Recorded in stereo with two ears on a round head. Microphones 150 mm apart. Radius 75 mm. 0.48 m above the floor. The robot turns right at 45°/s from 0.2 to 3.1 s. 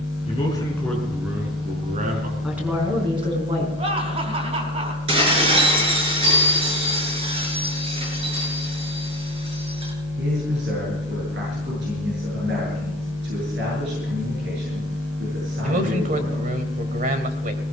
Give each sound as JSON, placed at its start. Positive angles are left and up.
{"t": 0.3, "sound": "a man speaking", "azimuth_deg": 145, "distance_m": 6.0}
{"t": 2.4, "sound": "a woman speaking", "side_deg": 0, "distance_m": 5.0}
{"t": 3.8, "sound": "laughter", "side_deg": -35, "distance_m": 3.5}
{"t": 5.1, "sound": "dishes clattering", "side_deg": -35, "distance_m": 5.5}
{"t": 10.2, "sound": "a man speaking", "side_deg": -70, "distance_m": 8.0}
{"t": 15.6, "sound": "a man speaking", "side_deg": -50, "distance_m": 2.0}